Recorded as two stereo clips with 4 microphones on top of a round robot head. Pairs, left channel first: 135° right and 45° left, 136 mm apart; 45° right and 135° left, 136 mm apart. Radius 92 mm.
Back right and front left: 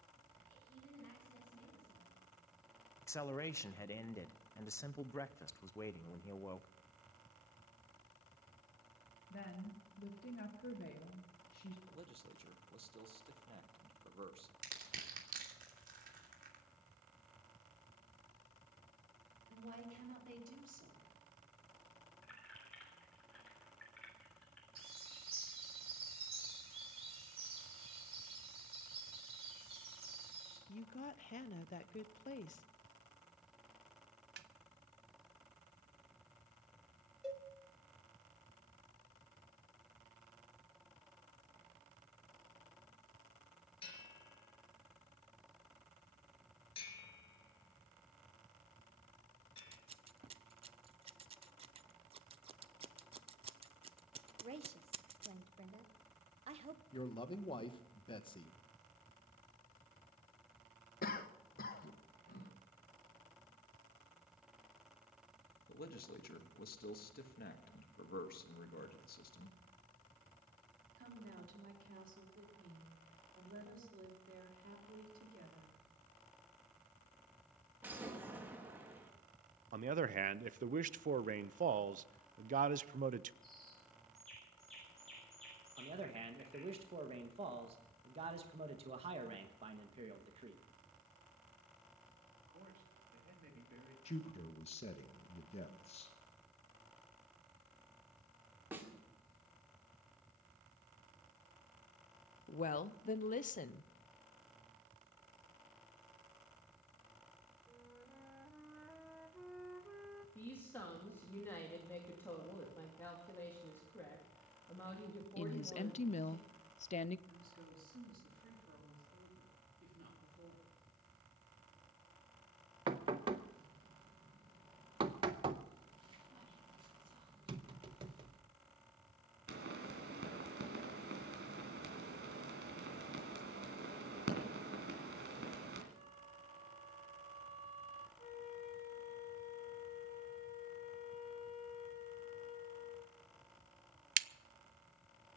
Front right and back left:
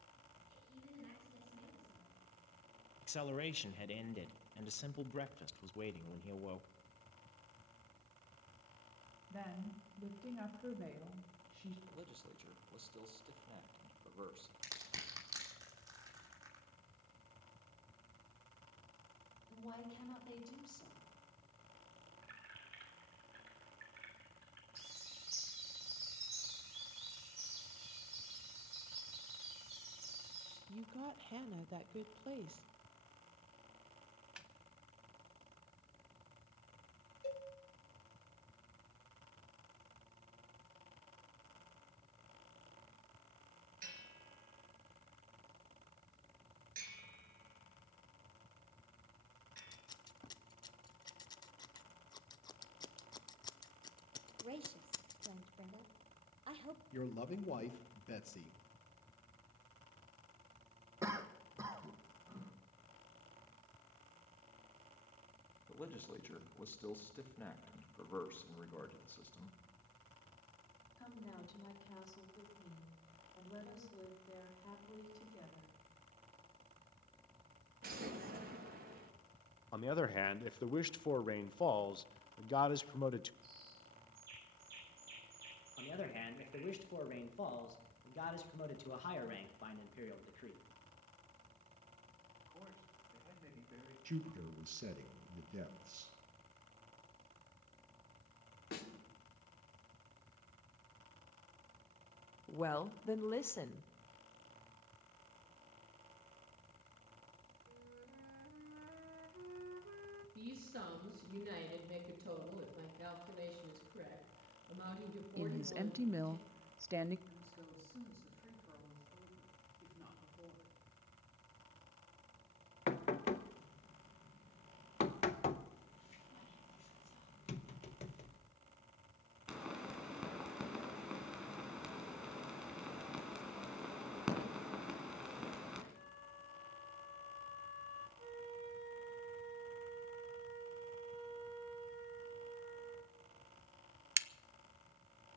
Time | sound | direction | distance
0.5 | a woman speaking | 145° left | 9 m
3.0 | a man speaking | 70° right | 0.8 m
9.3 | a woman speaking | 145° right | 1.8 m
11.9 | a man speaking | 90° left | 1.4 m
14.6 | crushing | 70° left | 3 m
19.5 | a woman speaking | 15° left | 4 m
22.2 | keys jangling | 140° left | 3.5 m
24.8 | a bird | 95° left | 6.5 m
30.7 | a woman speaking | 170° right | 0.6 m
34.4 | a snare drum | 55° left | 0.6 m
37.2 | a cowbell | 45° right | 3 m
43.8 | a bell | 170° left | 4 m
49.6 | scissors | 10° left | 0.6 m
54.4 | a woman speaking | 90° left | 1.1 m
56.9 | a man speaking | 80° right | 1.2 m
61.0 | a cough | 155° right | 2.0 m
65.7 | a man speaking | 120° right | 1.5 m
71.0 | a woman speaking | 25° left | 4 m
77.8 | an explosion | 120° left | 1.8 m
79.7 | a man speaking | 15° left | 0.6 m
83.4 | a bird | 135° left | 8.5 m
85.8 | a man speaking | 5° right | 1.3 m
92.3 | a man speaking | 70° left | 3.5 m
94.0 | a man speaking | 175° left | 1.0 m
98.7 | a snare drum | 35° right | 2.5 m
102.5 | a woman speaking | 115° right | 0.6 m
107.7 | a flute | 130° left | 0.9 m
110.3 | a woman speaking | 145° left | 3 m
115.4 | a woman speaking | 155° right | 0.5 m
117.3 | a woman speaking | 65° left | 3.5 m
122.9 | knocking | 10° right | 0.6 m
129.5 | a pop | 50° left | 2.5 m
135.9 | a flute | 5° right | 0.9 m
138.2 | a flute | straight behind | 5 m
144.2 | a crack | 65° left | 0.5 m